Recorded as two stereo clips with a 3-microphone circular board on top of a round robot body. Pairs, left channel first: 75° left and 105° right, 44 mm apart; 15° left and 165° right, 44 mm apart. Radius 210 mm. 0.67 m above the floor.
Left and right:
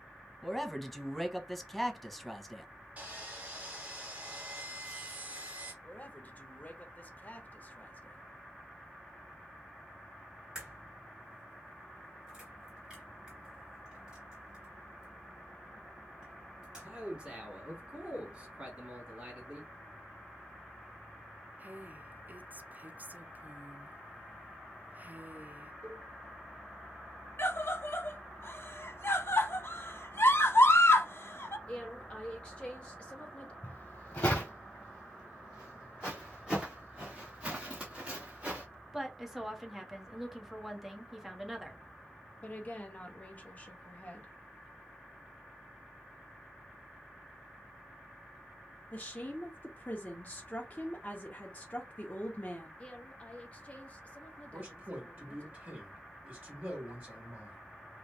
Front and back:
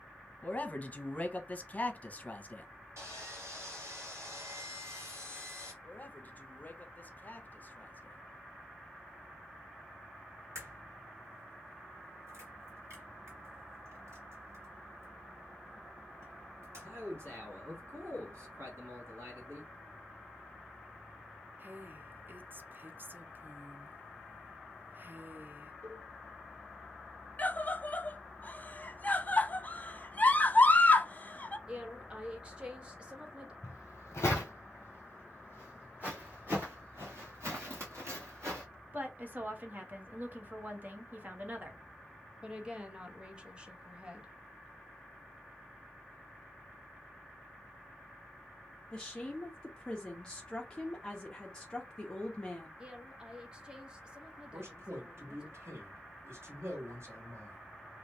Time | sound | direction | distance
0.4 | a man speaking | 10° right | 1.0 m
3.0 | sawing | 170° right | 1.8 m
5.8 | a man speaking | 45° left | 1.1 m
10.6 | a crack | straight behind | 1.6 m
16.8 | a man speaking | 170° right | 2.5 m
21.6 | a woman speaking | 145° right | 0.9 m
25.8 | a cowbell | 160° right | 1.7 m
27.4 | a scream | 65° left | 0.8 m
31.7 | a woman speaking | 130° left | 1.7 m
33.6 | footsteps | 30° left | 1.3 m
38.9 | a woman speaking | 165° left | 1.4 m
42.4 | a woman speaking | 125° left | 1.1 m
48.9 | a woman speaking | 75° left | 1.1 m
52.8 | a woman speaking | 125° left | 1.2 m
54.5 | a man speaking | 155° right | 1.6 m